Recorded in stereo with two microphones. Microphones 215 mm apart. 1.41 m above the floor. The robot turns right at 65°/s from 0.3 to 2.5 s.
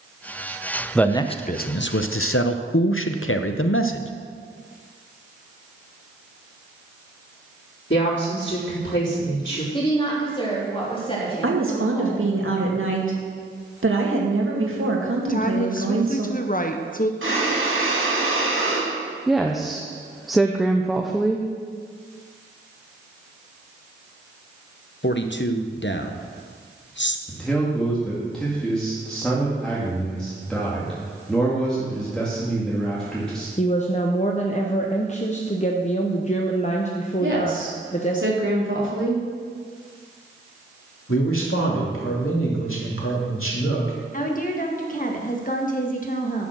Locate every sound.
0.9 s a man speaking: 5° left, 0.7 m; by 4.1 s 105° left, 0.7 m
7.9 s a woman speaking: 65° left (ahead or behind), 3.5 m
9.7 s a woman speaking: 25° left (ahead or behind), 3 m
11.4 s a woman speaking: 75° right (ahead or behind), 2 m
15.3 s a woman speaking: 40° left (ahead or behind), 0.7 m
17.2 s breathing: 85° right, 5.5 m
19.3 s a woman speaking: centre (ahead or behind), 0.7 m
25.0 s a man speaking: 60° left (ahead or behind), 0.9 m
27.3 s a man speaking: 5° left (ahead or behind), 2 m
33.6 s a woman speaking: 35° left (ahead or behind), 0.9 m
37.2 s a woman speaking: 65° right (ahead or behind), 3 m
41.1 s a man speaking: 80° left, 2.5 m
44.1 s a woman speaking: 40° left (ahead or behind), 1.6 m